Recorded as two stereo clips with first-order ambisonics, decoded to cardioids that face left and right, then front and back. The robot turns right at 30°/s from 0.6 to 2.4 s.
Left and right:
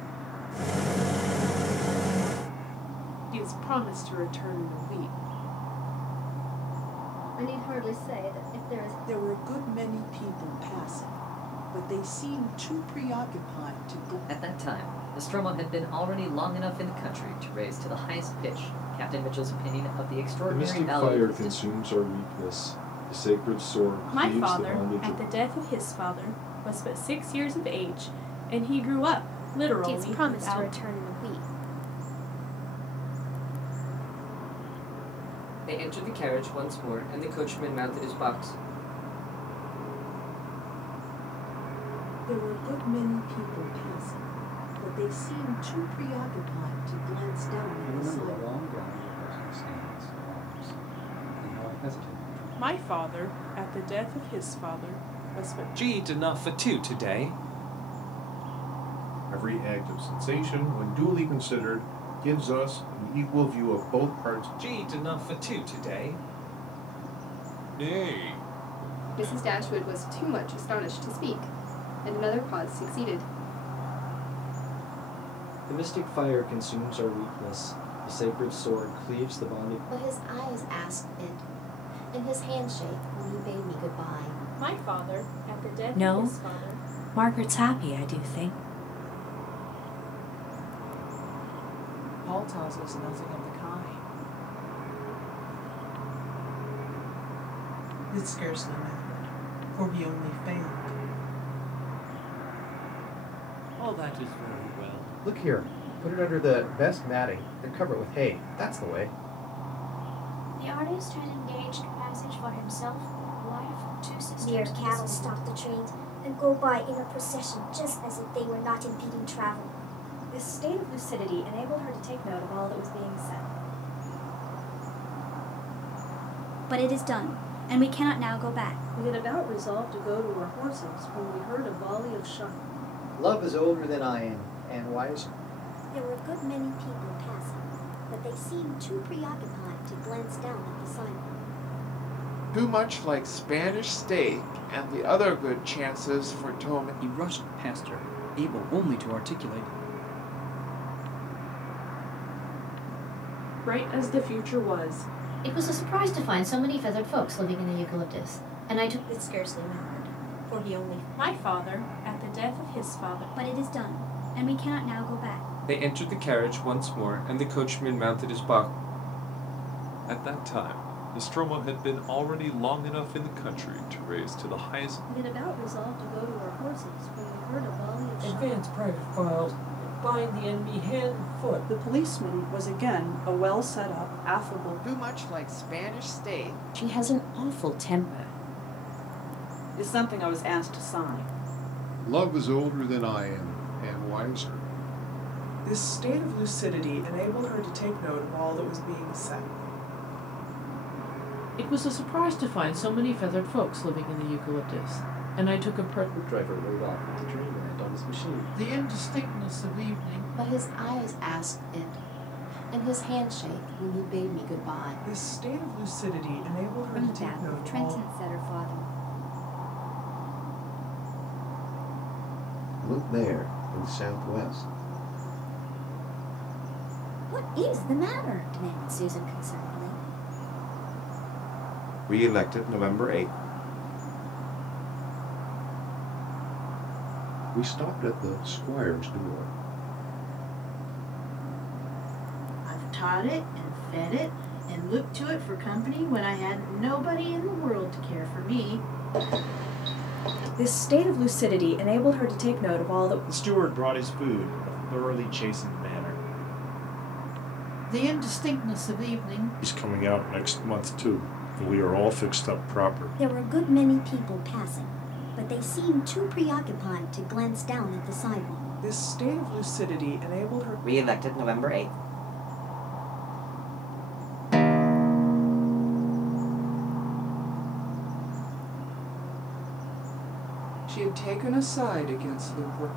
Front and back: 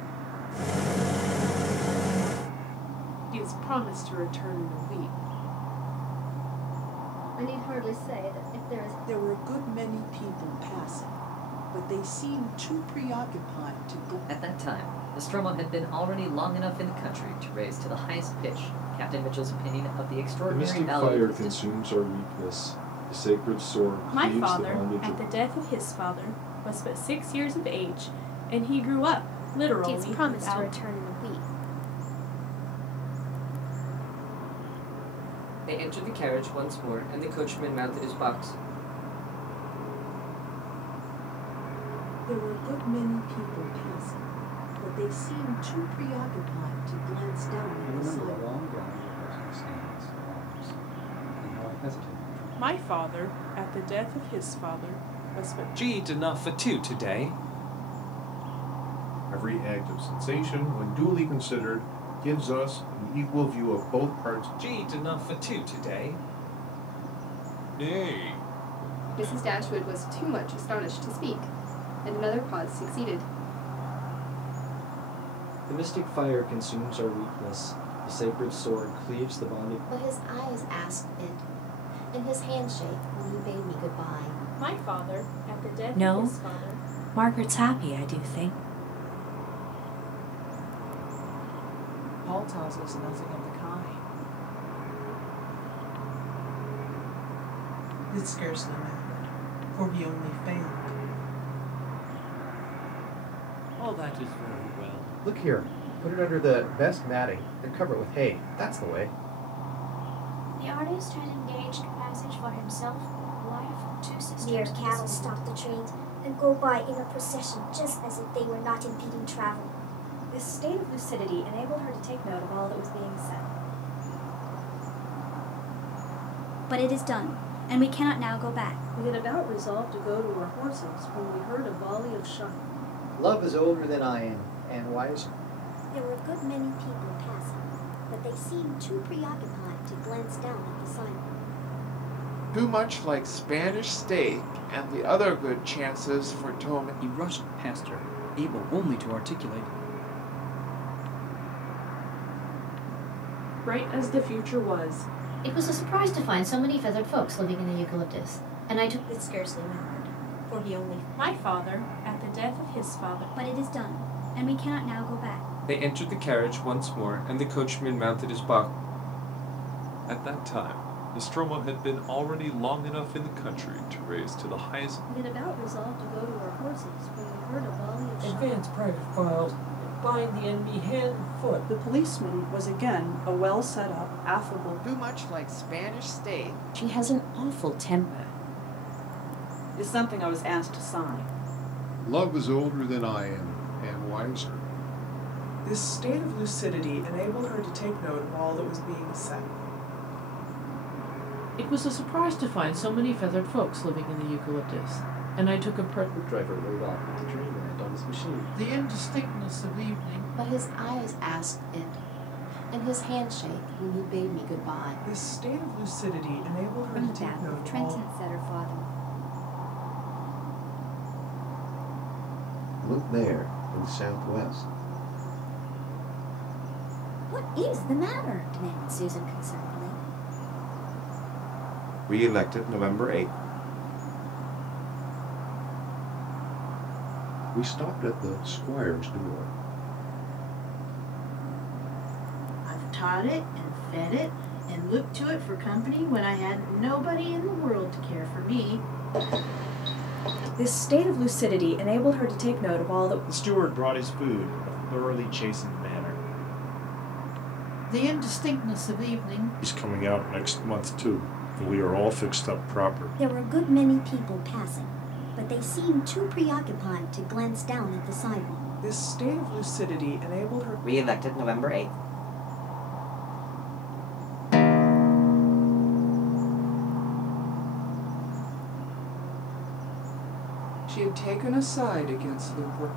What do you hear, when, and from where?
3.3 s a woman speaking: 80° left, 0.9 m
7.4 s a woman speaking: 120° left, 1.9 m
9.1 s a woman speaking: straight behind, 1.4 m
14.3 s a man speaking: straight behind, 1.2 m
20.5 s a man speaking: 145° left, 1.7 m
24.1 s a woman speaking: 20° left, 1.2 m
29.8 s a woman speaking: 40° right, 0.7 m
35.7 s a man speaking: 155° left, 2 m
42.3 s a woman speaking: 125° left, 1.5 m
47.9 s a man speaking: 110° right, 1.3 m
52.6 s a woman speaking: 175° right, 0.8 m
55.8 s a man speaking: 75° right, 0.9 m
59.3 s a man speaking: 80° right, 1.5 m
64.6 s a man speaking: 5° right, 1.5 m
67.7 s a man speaking: 75° right, 1.2 m
69.2 s a woman speaking: 90° left, 1.2 m
75.7 s a man speaking: 115° left, 1.5 m
79.9 s a woman speaking: 145° right, 2.5 m
84.6 s a woman speaking: 65° right, 2 m
86.0 s a woman speaking: 130° left, 0.7 m
92.2 s a woman speaking: 100° left, 0.9 m
98.1 s a woman speaking: 155° right, 2.5 m
103.8 s a man speaking: 85° right, 0.9 m
105.2 s a man speaking: 155° left, 2.5 m
110.6 s a woman speaking: 165° left, 2.5 m
114.4 s a woman speaking: 150° right, 2.5 m
120.3 s a woman speaking: 160° left, 2 m
126.7 s a woman speaking: 35° right, 0.8 m
129.0 s a woman speaking: 5° left, 1.5 m
133.2 s a man speaking: 150° left, 2.0 m
135.9 s a woman speaking: 10° left, 1.2 m
142.5 s a woman speaking: 120° left, 1.0 m
147.0 s a man speaking: 95° right, 0.6 m
153.7 s a woman speaking: 100° left, 1.3 m
155.4 s a woman speaking: 145° right, 2.5 m
159.1 s a woman speaking: 85° right, 1.9 m
161.2 s a woman speaking: 135° left, 1.9 m
163.4 s a woman speaking: 70° left, 0.7 m
165.7 s a man speaking: 65° right, 1.2 m
170.1 s a man speaking: 100° left, 0.8 m
175.1 s a woman speaking: 100° right, 1.1 m
178.2 s a man speaking: 165° right, 2.5 m
181.7 s a woman speaking: 130° right, 1.2 m
184.8 s a woman speaking: 175° right, 0.8 m
186.8 s a woman speaking: 125° left, 0.7 m
189.8 s a woman speaking: 100° left, 1.0 m
192.1 s a man speaking: 80° right, 0.9 m
195.7 s a woman speaking: 60° right, 2 m
201.6 s a woman speaking: 120° left, 0.9 m
206.2 s a man speaking: 60° right, 1.9 m
208.5 s a man speaking: 170° left, 2.5 m
210.3 s a woman speaking: 170° right, 1.5 m
215.1 s a woman speaking: 125° right, 2.5 m
216.9 s a woman speaking: 170° right, 1.1 m
222.8 s a man speaking: 145° left, 1.9 m
227.3 s a woman speaking: 85° right, 1.0 m
232.1 s a man speaking: 125° left, 1.0 m
237.5 s a man speaking: 105° right, 1.0 m
242.7 s a woman speaking: 135° right, 2.5 m
249.1 s keys jangling: 120° right, 1.5 m
250.6 s a woman speaking: 65° left, 0.8 m
253.3 s a man speaking: 35° right, 1.0 m
257.9 s a man speaking: 10° right, 1.2 m
259.6 s a man speaking: 80° left, 0.7 m
263.2 s a woman speaking: 135° left, 1.2 m
268.8 s a woman speaking: 80° right, 1.1 m
270.9 s a man speaking: 65° right, 1.5 m
274.5 s a guitar: straight ahead, 0.7 m
280.9 s a woman speaking: 125° right, 1.4 m